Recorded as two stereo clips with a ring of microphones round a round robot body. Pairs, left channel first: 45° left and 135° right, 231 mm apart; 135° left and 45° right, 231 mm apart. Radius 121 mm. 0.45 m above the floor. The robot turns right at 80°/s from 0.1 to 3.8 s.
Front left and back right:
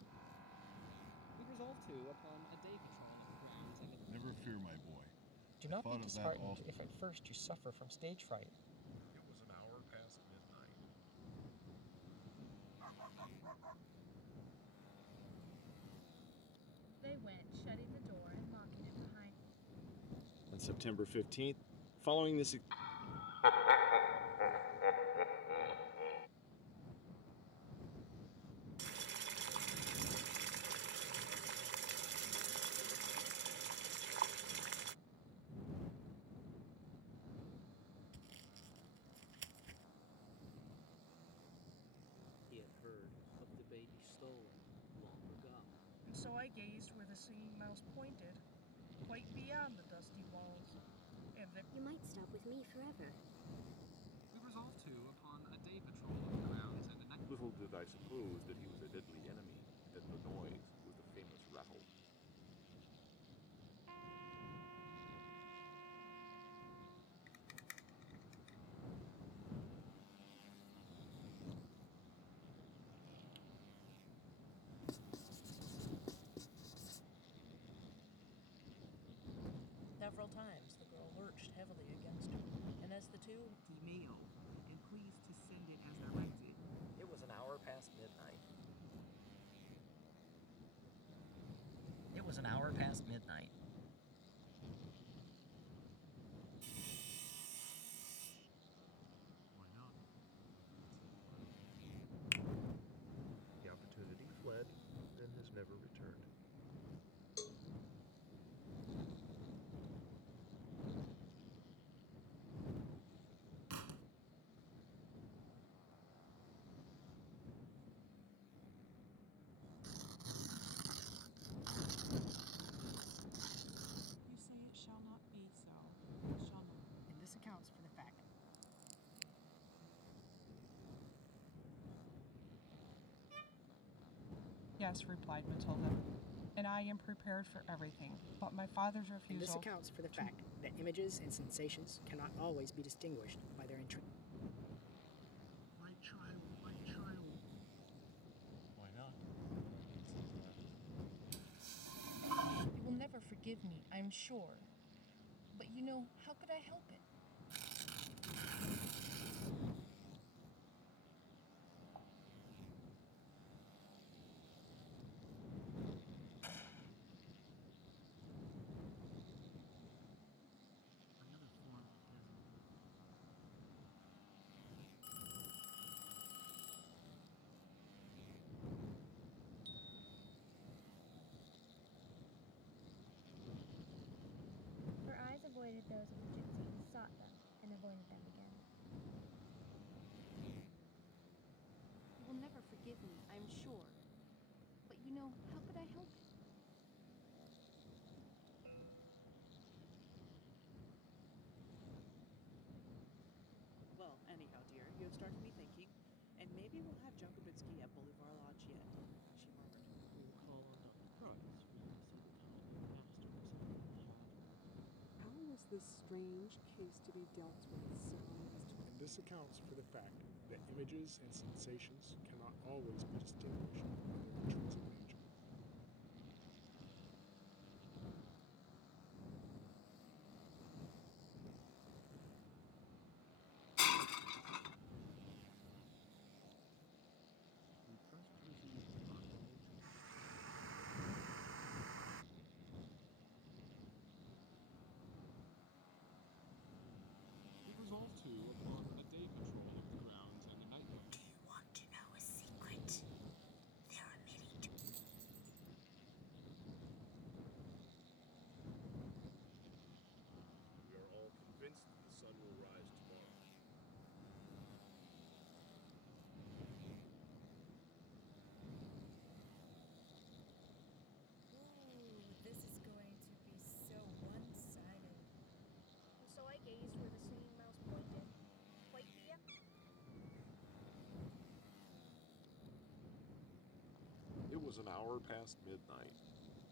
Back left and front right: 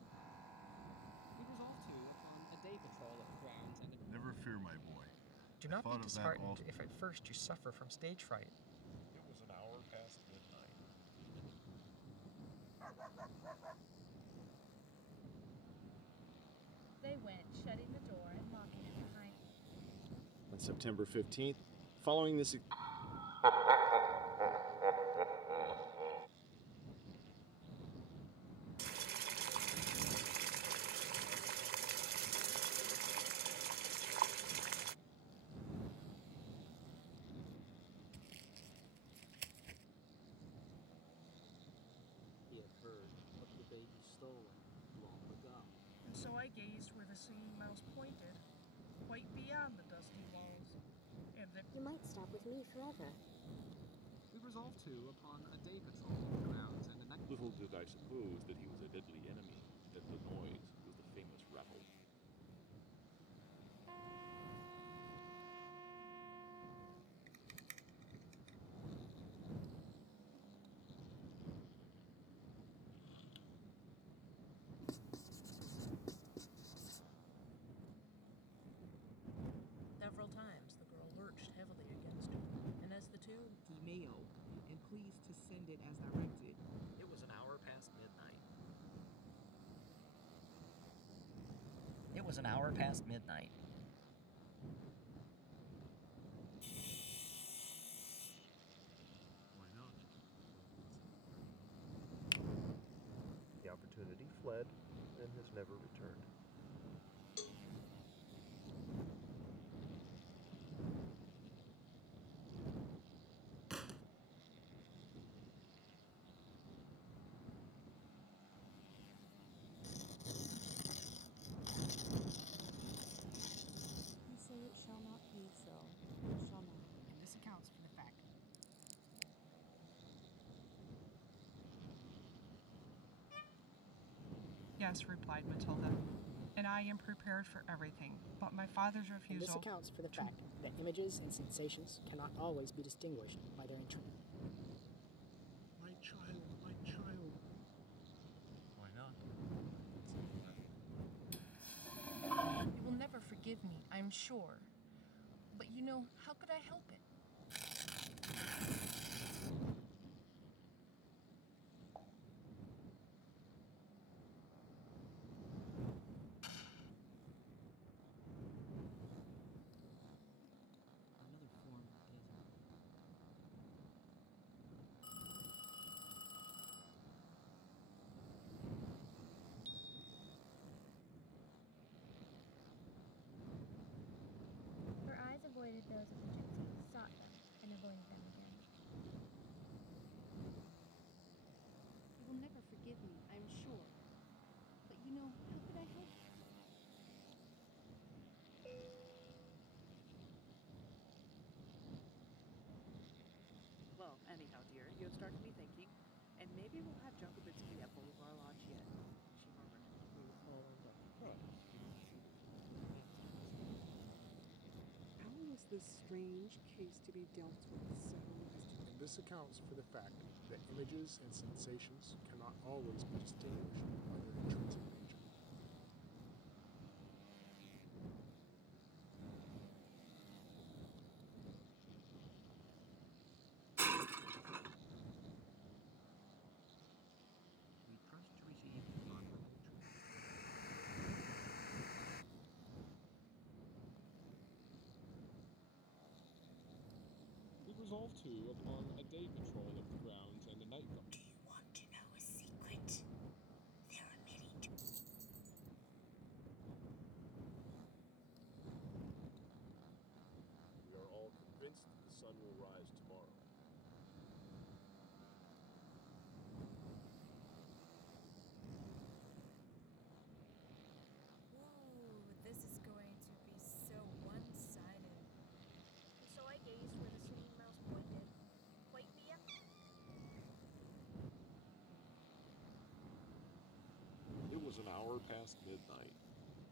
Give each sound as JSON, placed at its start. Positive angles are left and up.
{"t": 1.4, "sound": "a man speaking", "azimuth_deg": 85}
{"t": 4.1, "sound": "a man speaking", "azimuth_deg": -75}
{"t": 5.6, "sound": "a man speaking", "azimuth_deg": -70}
{"t": 9.1, "sound": "a man speaking", "azimuth_deg": -105}
{"t": 12.8, "sound": "a dog barking", "azimuth_deg": -135}
{"t": 17.0, "sound": "a woman speaking", "azimuth_deg": -95}
{"t": 20.5, "sound": "a man speaking", "azimuth_deg": 10}
{"t": 22.7, "sound": "laughter", "azimuth_deg": 25}
{"t": 28.8, "sound": "boiling", "azimuth_deg": -95}
{"t": 38.1, "sound": "sawing", "azimuth_deg": -95}
{"t": 42.5, "sound": "a man speaking", "azimuth_deg": 75}
{"t": 46.1, "sound": "a woman speaking", "azimuth_deg": 175}
{"t": 51.7, "sound": "a woman speaking", "azimuth_deg": -155}
{"t": 54.3, "sound": "a man speaking", "azimuth_deg": -150}
{"t": 57.3, "sound": "a man speaking", "azimuth_deg": -25}
{"t": 63.9, "sound": "a trumpet", "azimuth_deg": -120}
{"t": 67.3, "sound": "a rattle", "azimuth_deg": 10}
{"t": 72.9, "sound": "a drawer", "azimuth_deg": 170}
{"t": 74.8, "sound": "writing", "azimuth_deg": 90}
{"t": 80.0, "sound": "a woman speaking", "azimuth_deg": 100}
{"t": 83.7, "sound": "a woman speaking", "azimuth_deg": -115}
{"t": 87.0, "sound": "a man speaking", "azimuth_deg": 125}
{"t": 92.1, "sound": "a man speaking", "azimuth_deg": -95}
{"t": 96.6, "sound": "sawing", "azimuth_deg": -160}
{"t": 99.5, "sound": "a man speaking", "azimuth_deg": -135}
{"t": 102.3, "sound": "a finger snap", "azimuth_deg": 110}
{"t": 103.6, "sound": "a man speaking", "azimuth_deg": -125}
{"t": 107.4, "sound": "a cowbell", "azimuth_deg": 120}
{"t": 113.7, "sound": "a thud", "azimuth_deg": -135}
{"t": 119.8, "sound": "tearing paper", "azimuth_deg": -165}
{"t": 124.3, "sound": "a woman speaking", "azimuth_deg": -145}
{"t": 127.1, "sound": "a man speaking", "azimuth_deg": -45}
{"t": 128.5, "sound": "scissors", "azimuth_deg": -110}
{"t": 133.3, "sound": "a violin", "azimuth_deg": 175}
{"t": 134.8, "sound": "a woman speaking", "azimuth_deg": -25}
{"t": 139.3, "sound": "a man speaking", "azimuth_deg": 75}
{"t": 145.8, "sound": "a man speaking", "azimuth_deg": -105}
{"t": 148.8, "sound": "a man speaking", "azimuth_deg": -10}
{"t": 151.3, "sound": "a toilet flushing", "azimuth_deg": -140}
{"t": 152.8, "sound": "a woman speaking", "azimuth_deg": -80}
{"t": 157.5, "sound": "tearing paper", "azimuth_deg": -135}
{"t": 161.9, "sound": "dishes clattering", "azimuth_deg": -125}
{"t": 166.4, "sound": "an explosion", "azimuth_deg": 125}
{"t": 171.2, "sound": "a man speaking", "azimuth_deg": -160}
{"t": 175.0, "sound": "a phone ringing", "azimuth_deg": 75}
{"t": 179.7, "sound": "a chime", "azimuth_deg": -105}
{"t": 185.1, "sound": "a woman speaking", "azimuth_deg": 175}
{"t": 190.8, "sound": "a thud", "azimuth_deg": -100}
{"t": 192.2, "sound": "a woman speaking", "azimuth_deg": 135}
{"t": 198.7, "sound": "a bell", "azimuth_deg": -135}
{"t": 204.0, "sound": "a woman speaking", "azimuth_deg": 60}
{"t": 210.2, "sound": "a woman speaking", "azimuth_deg": -175}
{"t": 215.2, "sound": "a woman speaking", "azimuth_deg": -15}
{"t": 218.9, "sound": "a man speaking", "azimuth_deg": -100}
{"t": 233.8, "sound": "breaking glass", "azimuth_deg": 35}
{"t": 237.9, "sound": "a man speaking", "azimuth_deg": -65}
{"t": 239.8, "sound": "a drill", "azimuth_deg": -175}
{"t": 247.7, "sound": "a man speaking", "azimuth_deg": -160}
{"t": 251.1, "sound": "whispering", "azimuth_deg": 80}
{"t": 254.8, "sound": "a bell", "azimuth_deg": -125}
{"t": 260.9, "sound": "a man speaking", "azimuth_deg": -160}
{"t": 271.5, "sound": "a woman speaking", "azimuth_deg": -85}
{"t": 276.2, "sound": "a woman speaking", "azimuth_deg": -5}
{"t": 279.5, "sound": "a cat meowing", "azimuth_deg": -55}
{"t": 284.5, "sound": "a man speaking", "azimuth_deg": 95}